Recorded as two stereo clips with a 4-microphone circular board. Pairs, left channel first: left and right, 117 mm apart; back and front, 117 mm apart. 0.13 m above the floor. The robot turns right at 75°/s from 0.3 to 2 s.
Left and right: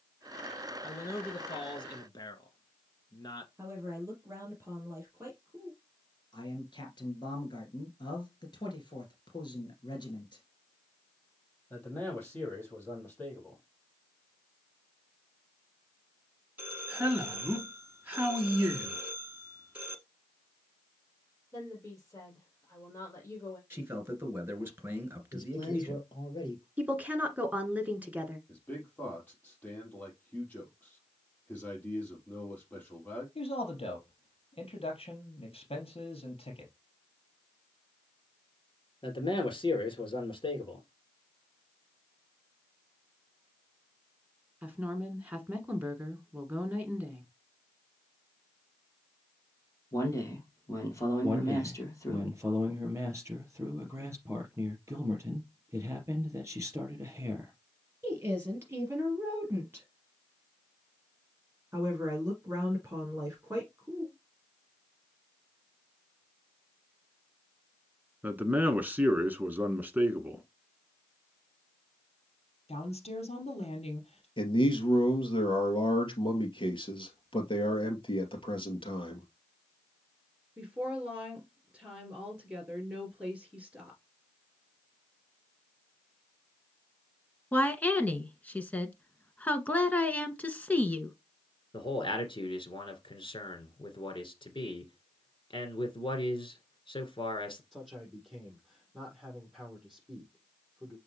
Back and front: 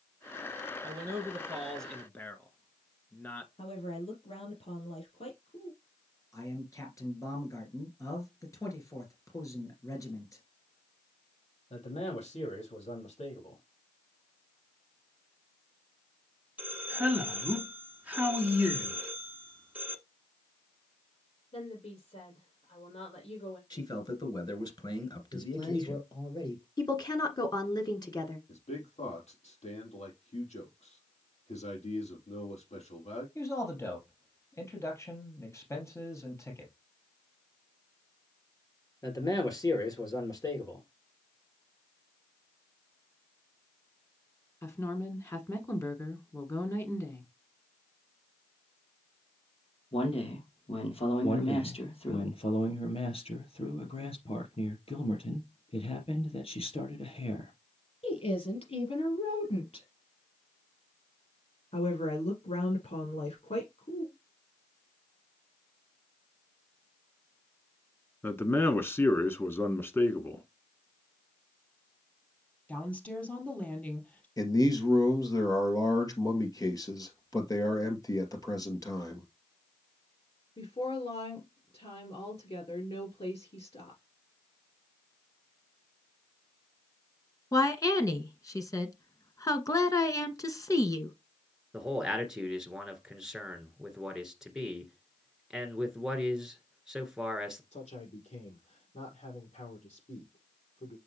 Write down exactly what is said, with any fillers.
I went over the falls in a barrel, not... However, I look round upon life quite cool. I am Captain Baumgarten of the twenty-fourth Posen Regiment. That the man was serious was unmistakable. Hello, how are you? Then the beast said, I will not let you go in. She felt that the weather was playing up to the occasion. Were already. People cannot go on living together. His big thoughts stand like few jokes. His ideas of no especial value. Here's all the dope. Introduction, expenses, and ticket. That the man was serious was unmistakable. Half Norman, half Mecklenburger will go night and day. One day, when following One her day, master through when following her master through a grass park near Gilmerton, it happened that she started a hare. He isn't even a rodent. However, I look round upon life quite cool. That the man was serious was unmistakable. Downstairs on the landing. In these rooms there are large mummy cases, but they are empty at the present time. Before a long time altogether, no place he stopped. Why, Annie, she said, how glad I am to see you. The whole attitude is one of concern with what is to be, and with what is so far as such I became, not having power to speak. For the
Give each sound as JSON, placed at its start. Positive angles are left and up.
{"t": 0.8, "sound": "a man speaking", "azimuth_deg": 25, "distance_m": 1.4}
{"t": 3.6, "sound": "a woman speaking", "azimuth_deg": -160, "distance_m": 4.0}
{"t": 6.3, "sound": "a man speaking", "azimuth_deg": 125, "distance_m": 2.0}
{"t": 11.7, "sound": "a man speaking", "azimuth_deg": 165, "distance_m": 5.0}
{"t": 16.6, "sound": "a man speaking", "azimuth_deg": -50, "distance_m": 1.2}
{"t": 21.5, "sound": "a woman speaking", "azimuth_deg": 160, "distance_m": 4.0}
{"t": 23.7, "sound": "a man speaking", "azimuth_deg": -150, "distance_m": 2.5}
{"t": 25.3, "sound": "a man speaking", "azimuth_deg": 135, "distance_m": 3.0}
{"t": 26.8, "sound": "a woman speaking", "azimuth_deg": -160, "distance_m": 1.7}
{"t": 28.5, "sound": "a man speaking", "azimuth_deg": 165, "distance_m": 4.5}
{"t": 33.4, "sound": "a man speaking", "azimuth_deg": 115, "distance_m": 3.0}
{"t": 39.0, "sound": "a man speaking", "azimuth_deg": 125, "distance_m": 3.0}
{"t": 44.6, "sound": "a woman speaking", "azimuth_deg": -150, "distance_m": 1.6}
{"t": 49.9, "sound": "a man speaking", "azimuth_deg": 150, "distance_m": 3.5}
{"t": 51.2, "sound": "a man speaking", "azimuth_deg": -155, "distance_m": 4.0}
{"t": 58.0, "sound": "a woman speaking", "azimuth_deg": -160, "distance_m": 3.5}
{"t": 61.7, "sound": "a woman speaking", "azimuth_deg": -160, "distance_m": 4.5}
{"t": 68.2, "sound": "a man speaking", "azimuth_deg": -145, "distance_m": 1.1}
{"t": 72.7, "sound": "a woman speaking", "azimuth_deg": 105, "distance_m": 2.5}
{"t": 74.4, "sound": "a man speaking", "azimuth_deg": 125, "distance_m": 2.5}
{"t": 80.6, "sound": "a woman speaking", "azimuth_deg": -170, "distance_m": 2.5}
{"t": 87.5, "sound": "a woman speaking", "azimuth_deg": 155, "distance_m": 1.2}
{"t": 91.7, "sound": "a man speaking", "azimuth_deg": 85, "distance_m": 1.8}
{"t": 97.7, "sound": "a man speaking", "azimuth_deg": 180, "distance_m": 4.5}